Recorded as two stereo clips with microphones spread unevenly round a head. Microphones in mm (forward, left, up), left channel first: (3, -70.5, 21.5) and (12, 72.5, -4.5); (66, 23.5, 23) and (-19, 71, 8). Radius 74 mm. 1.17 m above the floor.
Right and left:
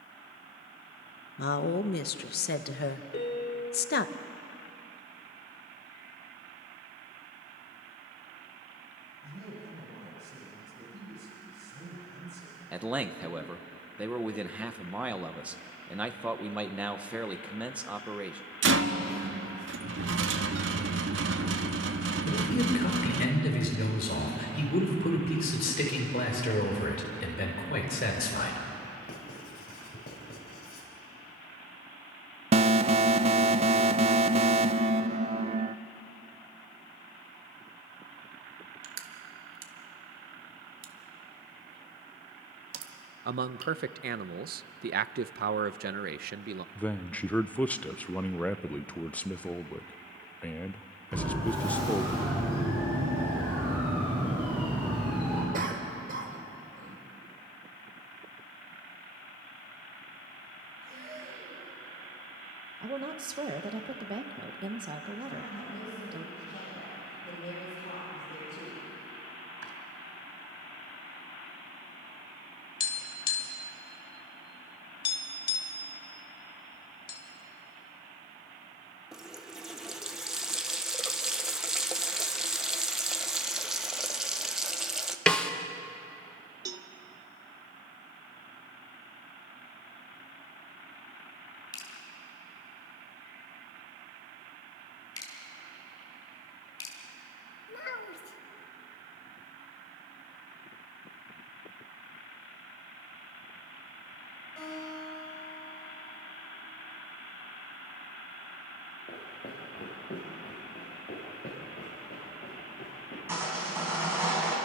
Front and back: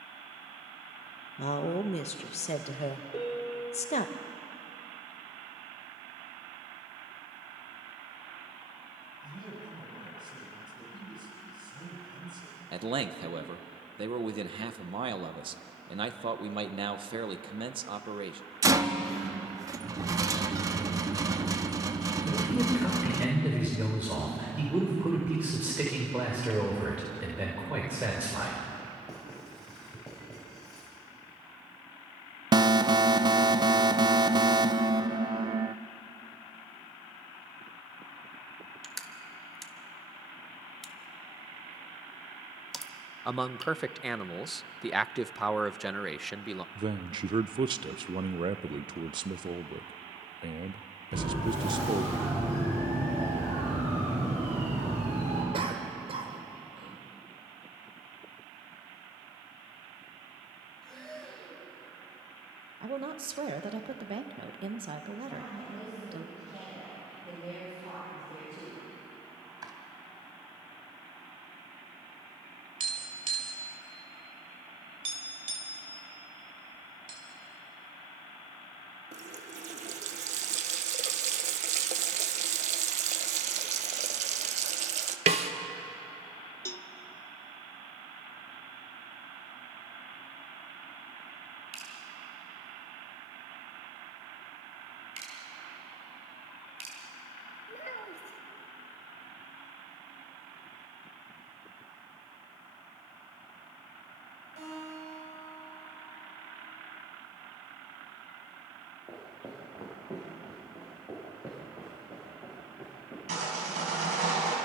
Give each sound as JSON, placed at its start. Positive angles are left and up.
{"t": 1.4, "sound": "a woman speaking", "azimuth_deg": -70, "distance_m": 0.9}
{"t": 3.1, "sound": "a piano", "azimuth_deg": -85, "distance_m": 1.7}
{"t": 9.2, "sound": "a man speaking", "azimuth_deg": 110, "distance_m": 8.0}
{"t": 12.7, "sound": "a man speaking", "azimuth_deg": 160, "distance_m": 1.0}
{"t": 18.6, "sound": "a rattle", "azimuth_deg": 95, "distance_m": 1.2}
{"t": 22.2, "sound": "a man speaking", "azimuth_deg": -130, "distance_m": 4.0}
{"t": 29.0, "sound": "writing", "azimuth_deg": -115, "distance_m": 5.0}
{"t": 32.5, "sound": "an alarm", "azimuth_deg": 120, "distance_m": 0.6}
{"t": 38.8, "sound": "crushing", "azimuth_deg": 60, "distance_m": 1.6}
{"t": 43.2, "sound": "a man speaking", "azimuth_deg": 60, "distance_m": 0.6}
{"t": 46.8, "sound": "a man speaking", "azimuth_deg": 180, "distance_m": 0.5}
{"t": 51.1, "sound": "a siren", "azimuth_deg": 155, "distance_m": 9.0}
{"t": 55.5, "sound": "a cough", "azimuth_deg": 125, "distance_m": 4.5}
{"t": 60.8, "sound": "breathing", "azimuth_deg": 55, "distance_m": 5.0}
{"t": 62.8, "sound": "a woman speaking", "azimuth_deg": 140, "distance_m": 1.1}
{"t": 65.3, "sound": "a woman speaking", "azimuth_deg": -140, "distance_m": 10.0}
{"t": 69.6, "sound": "chopping", "azimuth_deg": 100, "distance_m": 3.0}
{"t": 72.8, "sound": "tapping", "azimuth_deg": -150, "distance_m": 2.5}
{"t": 79.1, "sound": "a running tap", "azimuth_deg": 175, "distance_m": 0.8}
{"t": 85.3, "sound": "a snare drum", "azimuth_deg": 180, "distance_m": 1.0}
{"t": 86.7, "sound": "a cowbell", "azimuth_deg": 20, "distance_m": 0.8}
{"t": 91.7, "sound": "dripping", "azimuth_deg": -155, "distance_m": 3.0}
{"t": 97.7, "sound": "a child speaking", "azimuth_deg": -75, "distance_m": 1.5}
{"t": 104.6, "sound": "a guitar", "azimuth_deg": -175, "distance_m": 8.0}
{"t": 109.1, "sound": "footsteps", "azimuth_deg": -140, "distance_m": 7.0}
{"t": 113.3, "sound": "sawing", "azimuth_deg": 165, "distance_m": 6.0}